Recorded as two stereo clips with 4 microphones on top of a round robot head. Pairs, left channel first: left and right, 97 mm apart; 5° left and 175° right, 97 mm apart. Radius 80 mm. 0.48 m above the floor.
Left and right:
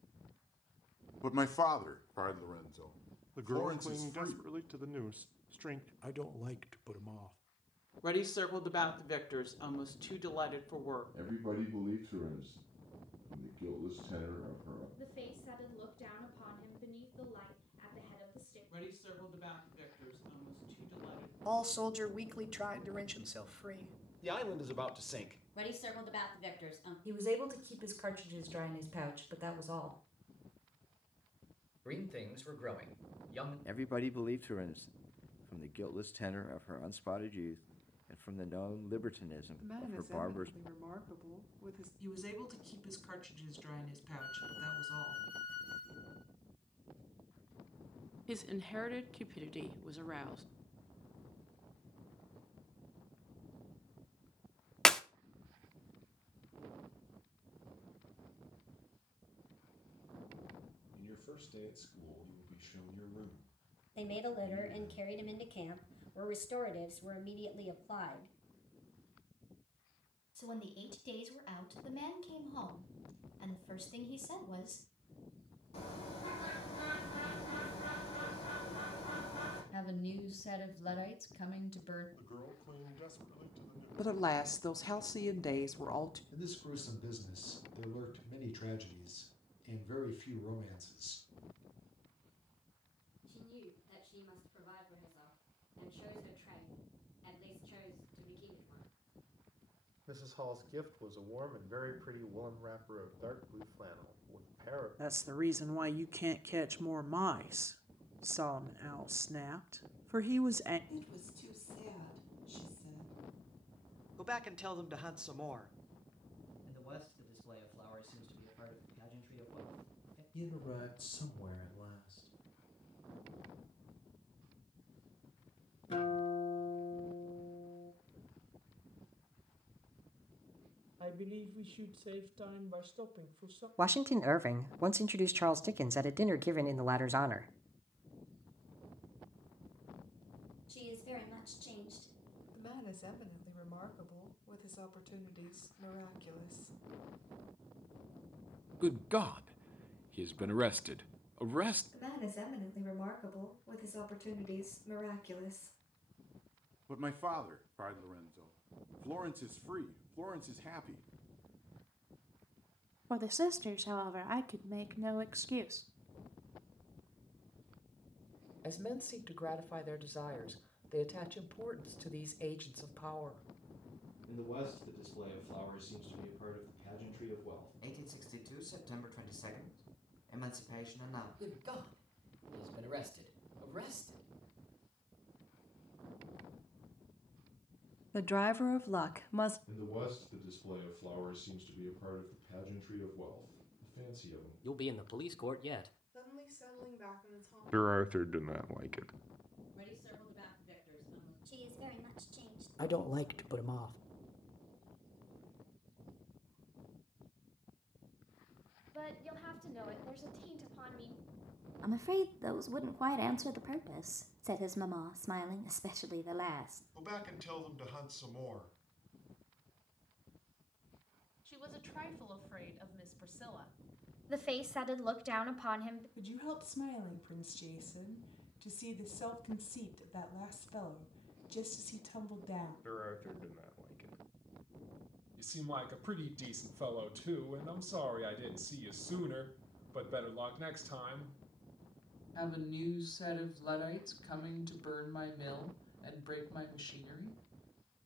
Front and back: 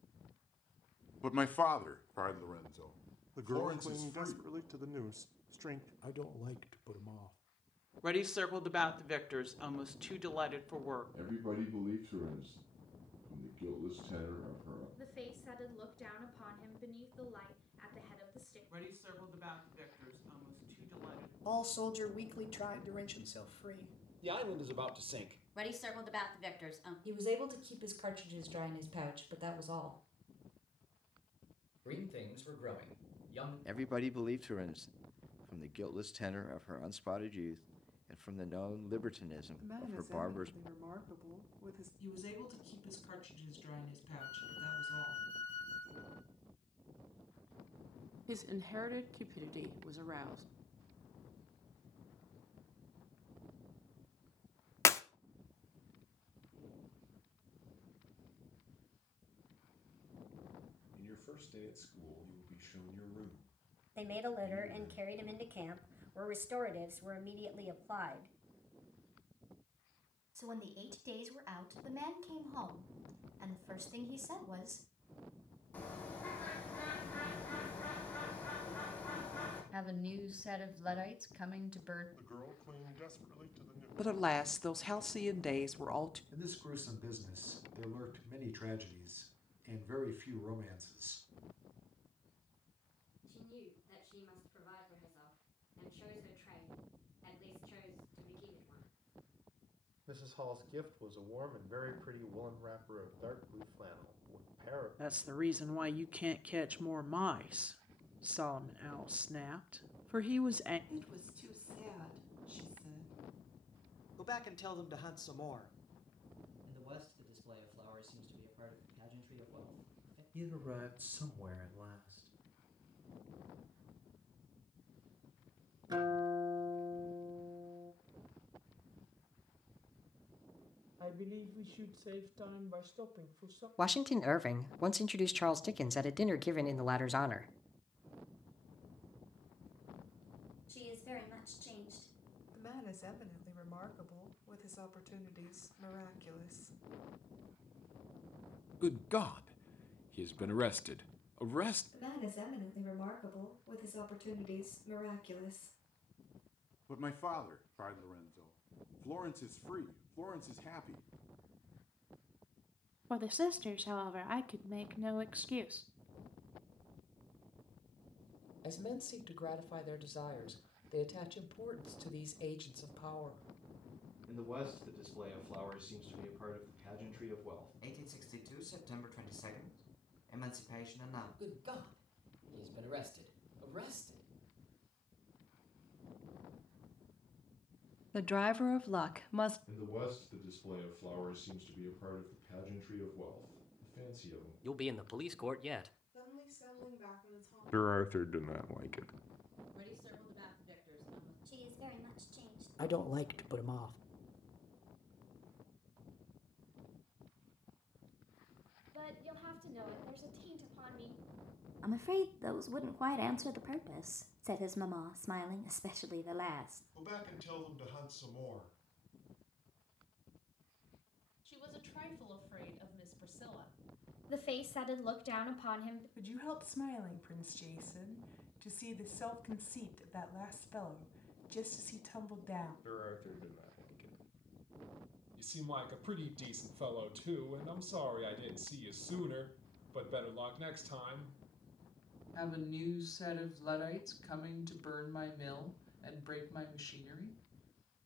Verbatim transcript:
But my father, cried Lorenzo. The girl Florence clinging desperately to the noose, strained. I don't like to put him off. Reddy circled about the victors, almost too delighted for work. Everybody believed her innocent, in the guiltless tenor of her. The face that had looked down upon him beneath the light at the head of the stick. Reddy circled about the victors, almost too delighted. All soldier weakly tried to wrench himself free. The island is about to sink. Reddy circled about the victors. Um, he was able to keep his cartridges dry in his pouch, but that was all. Green things were growing. Young. Everybody believed her innocent, from the guiltless tenor of her unspotted youth, and from the known libertinism of her barbarous. Remarkable. With his, he was able to keep his cartridges dry in his pouch, but that was all. His inherited cupidity was aroused. In your first day at school, you will be shown your room. They made a litter and carried him into camp, where restoratives were immediately applied. So when the eight days were out, the man came home, and the first thing he said was, have a new set of Luddites coming to birth. The girl clinging desperately to the noose. But alas, those halcyon days were all too... In this gruesome business, there lurked many tragedies, and very few romances. She knew that she must provide for herself, and chose her trade, at least chose to begin it one. Missus Hall's gift was a warm and very pretty woolen wrapper of dark blue flannel, with a pair of... That's the reason why you can't catch more mice, Solomon Owl snapped, for he was angry. It was too sad, she said. Go back and tell them to hunt some more. In the West, the display of flowers seems to be a part of the pageantry of wealth. He had arrived somewhere at last. I believe we should save time by stopping for supper. Washington Irving once introduced Charles Dickens at a dinner given in the latter's honor. She is very much changed. The man is eminently remarkable, with his opportunities miraculous. Good God! He has been arrested. Arrested? The man is eminently remarkable, with his opportunities miraculous. But my father, cried Lorenzo, Florence is free. Florence is happy. For the sisters, however, I could make no excuse. As men seek to gratify their desires, they attach importance to these agents of power. In the West, the display of flowers seems to be a part of the pageantry of wealth. eighteen sixty-two, September twenty-second. Emancipation announced. Good God! He has been arrested. Arrested? The driver of luck must... In the West, the display of flowers seems to be a part of the pageantry of wealth. The fancy of them. You'll be in the police court yet. Suddenly settling back on its home. Sir Arthur did not like it. Reddy circled about the victors. She is very much changed. I don't like to put him off. But you'll have to know it. There's a taint upon me. I'm afraid those wouldn't quite answer the purpose, said his mamma, smiling, especially the last. Go back and tell them to hunt some more. She was a trifle afraid of Miss Priscilla. The face that had looked down upon him. Could you help smiling, Prince Jason, to see the self-conceit of that last fellow, just as he tumbled down? Sir Arthur did not like it. You seem like a pretty decent fellow, too, and I'm sorry I didn't see you sooner, but better luck next time. Have a new set of Luddites coming to burn my mill and break my machinery?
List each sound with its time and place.
1.2 s a man speaking: 85° left, 1.0 m; by 4.4 s 40° left, 2.5 m
3.4 s a man speaking: 150° right, 0.8 m
6.0 s a man speaking: straight ahead, 1.0 m
8.0 s a woman speaking: 105° left, 1.7 m
11.1 s a man speaking: 140° right, 3 m
15.0 s a woman speaking: 95° left, 7 m
18.7 s a woman speaking: 120° left, 6 m
21.4 s a man speaking: 5° right, 2.5 m
24.2 s a man speaking: straight behind, 1.6 m
25.6 s a woman speaking: 95° left, 4.5 m
27.1 s a woman speaking: 155° right, 2.5 m
31.9 s a man speaking: 10° left, 7 m
33.6 s a man speaking: 110° left, 0.7 m
39.6 s a woman speaking: 155° right, 1.3 m
42.0 s a woman speaking: 5° left, 7 m
44.2 s a flute: 15° left, 9.5 m
48.3 s a woman speaking: 175° right, 1.0 m
54.9 s a clap: 10° left, 0.8 m
61.0 s a man speaking: 65° left, 9 m
64.0 s a woman speaking: 120° left, 2.5 m
70.3 s a woman speaking: 130° left, 4 m
75.7 s a bird: 75° left, 7.5 m
79.7 s a woman speaking: 110° left, 3 m
82.2 s a man speaking: 85° left, 3 m
84.0 s a woman speaking: 90° left, 0.9 m
86.3 s a man speaking: 120° left, 4.5 m
93.3 s a woman speaking: 60° left, 8.5 m
100.1 s a man speaking: 140° right, 1.9 m
105.0 s a woman speaking: 110° right, 0.8 m
110.9 s a woman speaking: 110° left, 6.5 m
114.2 s a man speaking: 15° right, 1.6 m
116.7 s a man speaking: 165° left, 7 m
120.3 s a man speaking: 115° left, 2 m
125.9 s a guitar: 140° left, 3.5 m
131.0 s a woman speaking: 125° right, 1.8 m
133.8 s a man speaking: 85° right, 0.7 m
140.7 s a woman speaking: 70° left, 8.5 m
142.5 s a woman speaking: 65° left, 3 m
148.8 s a man speaking: 40° right, 0.8 m
151.9 s a woman speaking: 30° left, 8.5 m
156.9 s a man speaking: 40° right, 1.2 m
163.1 s a woman speaking: 115° right, 1.0 m
168.6 s a woman speaking: 20° left, 2.5 m
174.3 s a man speaking: 110° left, 5 m
177.8 s a man speaking: 50° left, 6 m
181.4 s a man speaking: 145° right, 4 m
188.1 s a woman speaking: 70° left, 1.0 m
189.7 s a man speaking: 65° left, 8.5 m
194.6 s a man speaking: 105° left, 1.2 m
196.1 s a woman speaking: 15° left, 9 m
197.7 s a man speaking: 30° right, 0.9 m
199.8 s a woman speaking: 150° left, 8.5 m
201.4 s a woman speaking: 130° right, 3 m
202.8 s a man speaking: 50° left, 1.3 m
208.9 s a woman speaking: 175° left, 3.5 m
211.8 s a woman speaking: 130° right, 0.9 m
216.9 s a man speaking: 5° left, 5 m
221.4 s a woman speaking: 10° left, 3.5 m
224.3 s a woman speaking: 10° right, 2.5 m
226.2 s a woman speaking: 75° left, 3 m
232.8 s a man speaking: 20° left, 3 m
235.4 s a man speaking: 155° right, 2.5 m
242.3 s a woman speaking: 55° left, 4 m